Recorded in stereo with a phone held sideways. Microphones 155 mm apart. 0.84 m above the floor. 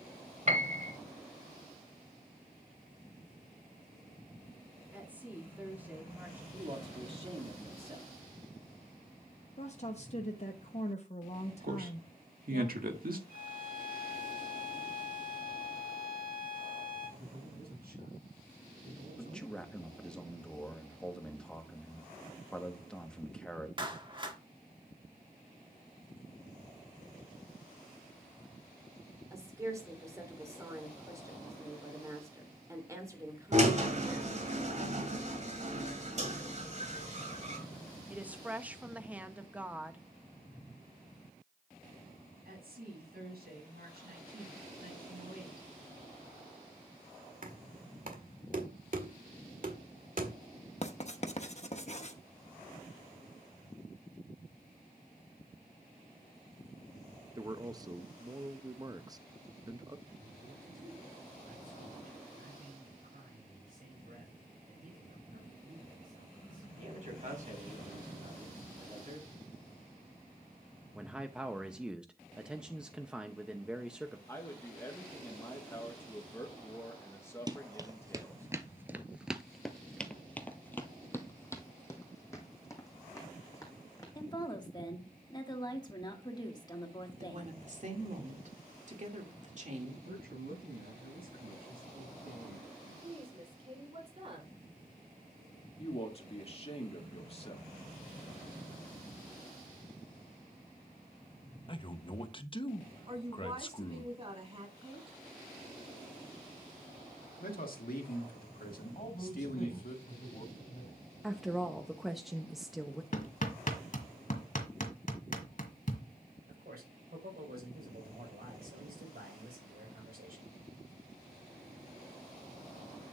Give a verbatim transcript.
At sea, Thursday, March. He ought to be ashamed of himself. Rostov stood at that corner for a long time. Of course. He entered at this. Wouldn't you wrap him up at his own door and hold him in talking while I looked on from the carriage? A scarcely perceptible sign of question was made by the master, and answered in kind. It is fresh from the hand of God. At sea, Thursday, March nineteenth, nineteen oh eight. There were also moral remarks and uh, When high power is used, attention is confined within very circumstances. I would do everything in my power to avert war and the suffering it entails. It follows, then, that the lights were not produced on the fourth day. When at the same moment, together with the chain, Bertram looking at her was conscious of dawn. Please, Miss Katie, what's that? You ought to be ashamed of yourself. I don't know what to do. Are you wise to be without a hat, Kate? Let us leave him for the present, stealing a foot. After all, the question is still with me. Of course, Popopo was invisible to mortal eyes, so he stood by and listened to their conversation.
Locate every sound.
0.5 s a piano: 50° right (ahead or behind), 1.0 m
4.9 s a woman speaking: 10° right (ahead or behind), 2.5 m
6.5 s a man speaking: 40° right (ahead or behind), 2 m
9.6 s a woman speaking: 45° left (ahead or behind), 0.9 m
11.6 s a man speaking: 70° right (ahead or behind), 1.7 m
13.3 s a violin: 70° right (ahead or behind), 3.5 m
17.2 s a man speaking: 80° right, 6.5 m
19.2 s a man speaking: 5° left (ahead or behind), 1.2 m
23.8 s a clap: 30° right (ahead or behind), 1.2 m
29.3 s a woman speaking: 20° right (ahead or behind), 3 m
33.5 s a drill: 50° right (ahead or behind), 2.5 m
38.1 s a woman speaking: 10° right (ahead or behind), 0.7 m
42.5 s a woman speaking: 85° right, 5.5 m
47.4 s knocking: 60° right (ahead or behind), 1.7 m
50.8 s writing: 45° left (ahead or behind), 0.9 m
57.4 s a man speaking: 25° right (ahead or behind), 0.6 m
60.1 s a man speaking: 65° right (ahead or behind), 3.5 m
66.8 s a man speaking: 55° right (ahead or behind), 6 m
71.0 s a man speaking: 5° right (ahead or behind), 0.6 m
74.3 s a man speaking: 15° left (ahead or behind), 0.9 m
77.5 s running footsteps: 25° right (ahead or behind), 1.2 m; by 84.0 s 20° left (ahead or behind), 3 m
84.2 s a woman speaking: 25° left (ahead or behind), 1.7 m
87.2 s a woman speaking: 50° right (ahead or behind), 2 m
90.0 s a woman speaking: 80° right, 5 m
93.0 s a woman speaking: 40° right (ahead or behind), 3 m
95.8 s a man speaking: 40° left (ahead or behind), 2 m
101.7 s a man speaking: 35° left (ahead or behind), 0.8 m
103.1 s a woman speaking: 35° right (ahead or behind), 5.5 m
107.4 s a man speaking: 70° left (ahead or behind), 1.7 m
109.0 s a man speaking: 50° left (ahead or behind), 4 m
111.2 s a woman speaking: centre (ahead or behind), 0.7 m
113.1 s hammering: 60° left (ahead or behind), 1.5 m
116.5 s a man speaking: 75° right (ahead or behind), 4 m